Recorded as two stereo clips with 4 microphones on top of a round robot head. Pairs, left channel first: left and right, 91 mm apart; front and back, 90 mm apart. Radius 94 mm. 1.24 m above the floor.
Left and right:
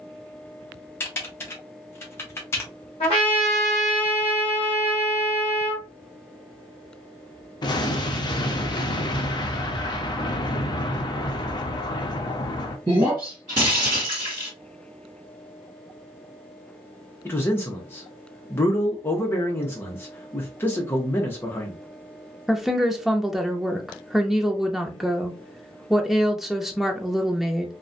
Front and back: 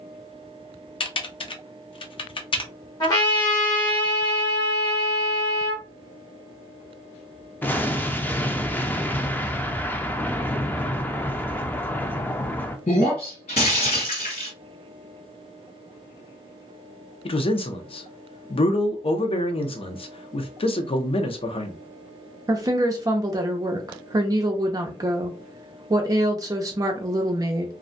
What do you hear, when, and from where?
1.0 s typing on a keyboard: 25° left, 0.6 m
3.0 s a trumpet: 40° left, 0.9 m
7.6 s an explosion: 65° left, 0.6 m
12.9 s breaking glass: 30° right, 1.9 m
17.2 s a man speaking: 20° left, 0.6 m
22.5 s a woman speaking: 175° right, 0.5 m